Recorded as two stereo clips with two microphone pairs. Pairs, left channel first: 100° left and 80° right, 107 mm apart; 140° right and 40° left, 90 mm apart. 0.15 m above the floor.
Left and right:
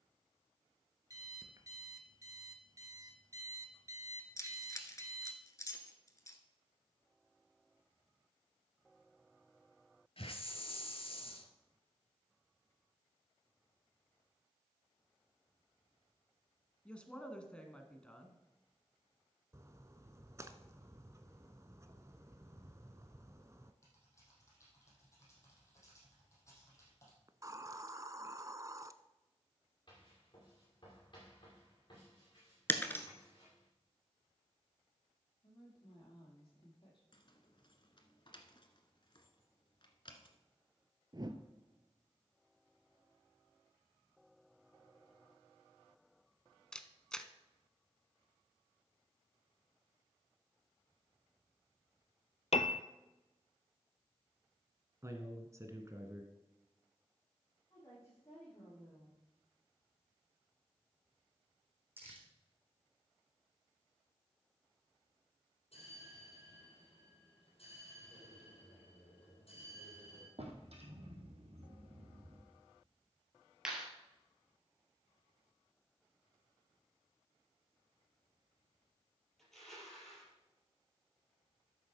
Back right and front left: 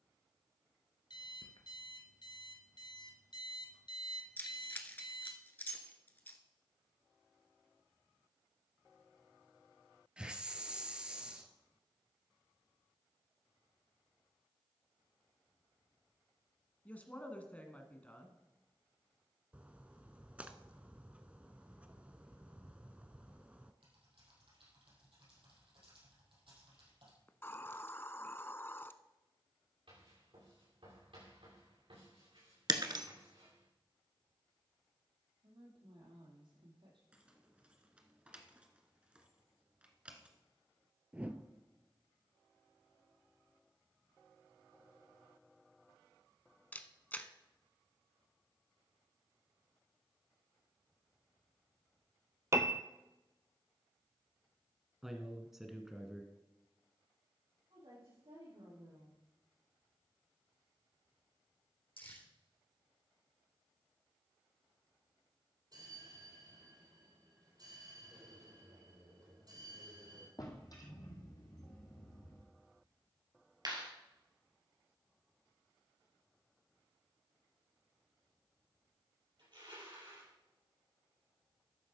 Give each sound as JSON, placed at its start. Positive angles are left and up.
{"t": 1.1, "sound": "an alarm clock", "azimuth_deg": -130, "distance_m": 1.4}
{"t": 4.4, "sound": "keys jangling", "azimuth_deg": 155, "distance_m": 1.3}
{"t": 10.2, "sound": "a hiss", "azimuth_deg": 120, "distance_m": 1.2}
{"t": 16.9, "sound": "a woman speaking", "azimuth_deg": 170, "distance_m": 1.4}
{"t": 19.5, "sound": "a splash", "azimuth_deg": -25, "distance_m": 0.7}
{"t": 23.8, "sound": "typing on a keyboard", "azimuth_deg": 40, "distance_m": 5.0}
{"t": 27.3, "sound": "a hiss", "azimuth_deg": -95, "distance_m": 0.6}
{"t": 29.9, "sound": "writing", "azimuth_deg": 55, "distance_m": 6.5}
{"t": 32.7, "sound": "breaking glass", "azimuth_deg": 35, "distance_m": 1.1}
{"t": 35.4, "sound": "a woman speaking", "azimuth_deg": 60, "distance_m": 5.5}
{"t": 37.1, "sound": "keys jangling", "azimuth_deg": 115, "distance_m": 1.4}
{"t": 41.1, "sound": "a whoosh", "azimuth_deg": -30, "distance_m": 0.9}
{"t": 46.7, "sound": "a camera shutter", "azimuth_deg": 170, "distance_m": 0.7}
{"t": 52.5, "sound": "a piano", "azimuth_deg": 100, "distance_m": 0.7}
{"t": 55.0, "sound": "a man speaking", "azimuth_deg": -40, "distance_m": 1.4}
{"t": 57.7, "sound": "a woman speaking", "azimuth_deg": 40, "distance_m": 6.5}
{"t": 62.0, "sound": "crumpling", "azimuth_deg": -150, "distance_m": 4.0}
{"t": 65.7, "sound": "a bell", "azimuth_deg": 80, "distance_m": 3.5}
{"t": 70.4, "sound": "a drawer", "azimuth_deg": -95, "distance_m": 2.5}
{"t": 73.7, "sound": "a clap", "azimuth_deg": 5, "distance_m": 3.0}
{"t": 79.4, "sound": "crushing", "azimuth_deg": 15, "distance_m": 5.0}